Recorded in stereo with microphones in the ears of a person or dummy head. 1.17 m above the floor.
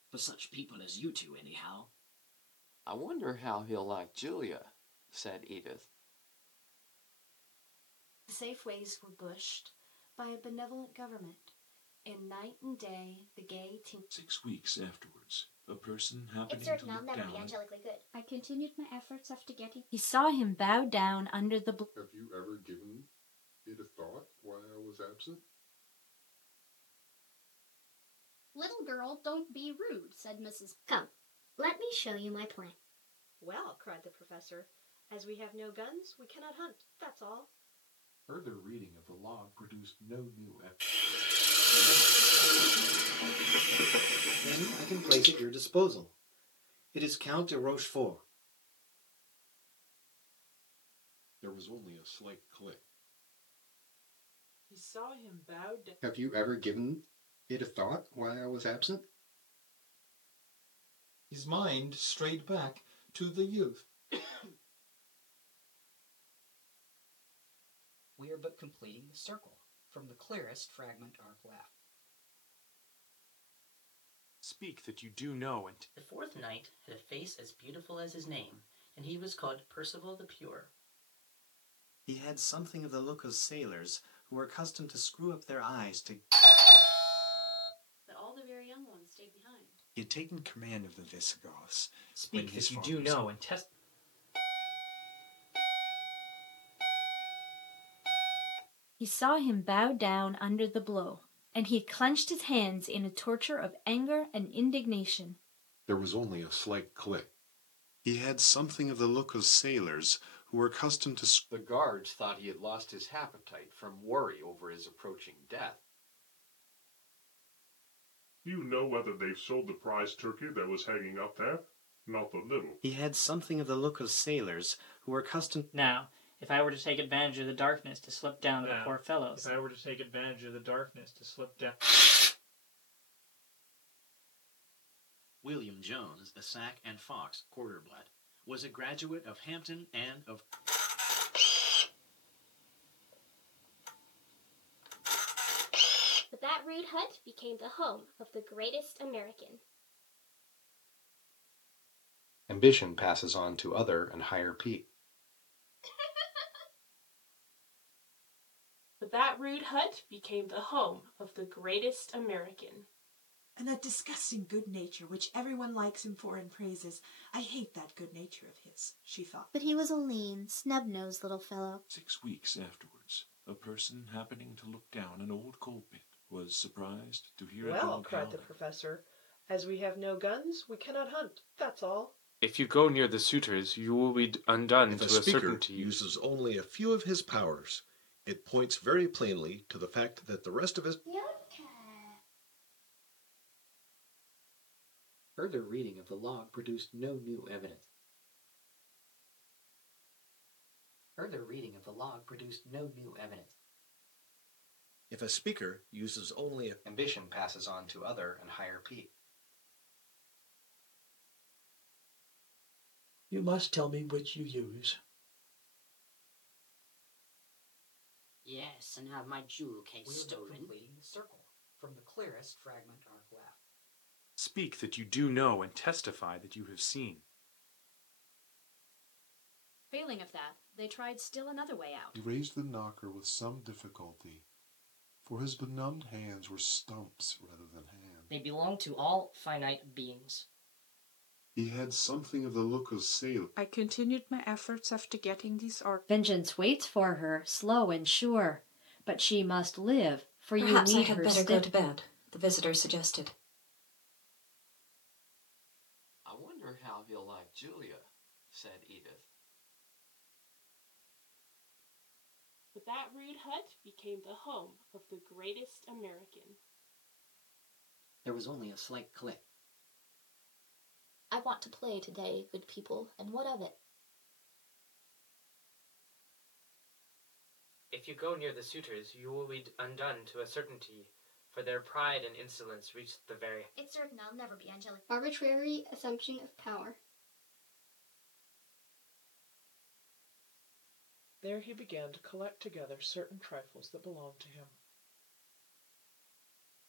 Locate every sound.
0.1 s a man speaking: 30° right (ahead or behind), 1.7 m
2.9 s a woman speaking: centre (ahead or behind), 0.6 m
8.3 s a woman speaking: 10° left (ahead or behind), 2.5 m
14.1 s a man speaking: 70° left (ahead or behind), 1.2 m
16.5 s a woman speaking: 5° left (ahead or behind), 2.5 m
18.1 s a woman speaking: 10° right (ahead or behind), 0.6 m
19.9 s a woman speaking: 10° left (ahead or behind), 0.8 m
21.9 s a man speaking: centre (ahead or behind), 2 m
28.6 s a woman speaking: 20° left (ahead or behind), 0.9 m
30.9 s a woman speaking: 30° right (ahead or behind), 2 m
33.4 s a woman speaking: 30° right (ahead or behind), 2.5 m
38.3 s a man speaking: 20° right (ahead or behind), 2.5 m
40.8 s a hiss: 5° right (ahead or behind), 2 m
44.4 s a man speaking: 10° right (ahead or behind), 1.3 m
51.4 s a man speaking: 35° right (ahead or behind), 2 m
54.7 s a woman speaking: 10° right (ahead or behind), 3.5 m
56.0 s a man speaking: 35° right (ahead or behind), 2 m
61.3 s a man speaking: 35° right (ahead or behind), 0.9 m
64.1 s a cough: 15° right (ahead or behind), 2.5 m
68.2 s a man speaking: 25° right (ahead or behind), 1.5 m
74.4 s a man speaking: centre (ahead or behind), 0.5 m
76.0 s a man speaking: 5° right (ahead or behind), 4 m
82.1 s a man speaking: 75° left (ahead or behind), 1.0 m
86.3 s a doorbell: 15° right (ahead or behind), 3 m
88.1 s a woman speaking: 5° right (ahead or behind), 4 m
90.0 s a man speaking: 35° left (ahead or behind), 0.9 m
92.2 s a man speaking: 35° left (ahead or behind), 1.5 m
93.7 s a bell: 5° left (ahead or behind), 2 m
99.0 s a woman speaking: 10° left (ahead or behind), 0.8 m
105.9 s a man speaking: 10° right (ahead or behind), 0.8 m
108.0 s a man speaking: 65° left (ahead or behind), 0.7 m
111.5 s a man speaking: 10° right (ahead or behind), 1.7 m
118.5 s a man speaking: 30° right (ahead or behind), 1.4 m
122.8 s a man speaking: 5° right (ahead or behind), 0.7 m
125.7 s a man speaking: 5° right (ahead or behind), 0.6 m
128.6 s a man speaking: 45° right (ahead or behind), 1.0 m
131.8 s tearing paper: 5° right (ahead or behind), 1.2 m
135.4 s a man speaking: centre (ahead or behind), 1.1 m
140.5 s a camera shutter: 40° left (ahead or behind), 1.5 m
146.3 s a woman speaking: 35° right (ahead or behind), 2.5 m
152.5 s a man speaking: 25° left (ahead or behind), 0.7 m
155.8 s laughter: 80° left, 1.6 m
159.0 s a woman speaking: 5° right (ahead or behind), 3.5 m
163.6 s a woman speaking: 30° right (ahead or behind), 1.6 m
169.5 s a woman speaking: 15° right (ahead or behind), 0.5 m
171.9 s a man speaking: 15° left (ahead or behind), 1.1 m
177.6 s a woman speaking: 35° right (ahead or behind), 2.5 m
182.4 s a man speaking: 20° left (ahead or behind), 0.6 m
184.9 s a man speaking: 55° right (ahead or behind), 0.7 m
191.1 s a child speaking: 30° right (ahead or behind), 2 m
195.4 s a man speaking: 30° right (ahead or behind), 2.5 m
201.2 s a man speaking: 20° right (ahead or behind), 3 m
205.1 s a man speaking: 50° right (ahead or behind), 0.6 m
206.8 s a man speaking: 15° right (ahead or behind), 2.5 m
213.3 s a man speaking: 25° right (ahead or behind), 1.1 m
218.4 s a woman speaking: centre (ahead or behind), 2 m
220.1 s a man speaking: 15° right (ahead or behind), 3 m
224.4 s a man speaking: 55° left (ahead or behind), 0.6 m
229.9 s a woman speaking: 65° left (ahead or behind), 1.0 m
232.1 s a man speaking: 25° right (ahead or behind), 0.7 m
238.3 s a man speaking: 40° right (ahead or behind), 1.8 m
241.6 s a man speaking: 15° left (ahead or behind), 1.3 m
243.6 s a woman speaking: 60° left (ahead or behind), 0.5 m
246.1 s a woman speaking: centre (ahead or behind), 0.6 m
250.6 s a woman speaking: 25° left (ahead or behind), 1.6 m
256.2 s a woman speaking: centre (ahead or behind), 3 m
262.8 s a woman speaking: 35° right (ahead or behind), 3 m
268.2 s a man speaking: 25° right (ahead or behind), 1.7 m
271.3 s a woman speaking: 20° right (ahead or behind), 1.0 m
277.9 s a man speaking: 5° right (ahead or behind), 3 m
283.8 s a woman speaking: 65° left (ahead or behind), 1.4 m
285.1 s a woman speaking: 20° right (ahead or behind), 2.5 m
291.4 s a woman speaking: 35° right (ahead or behind), 2.5 m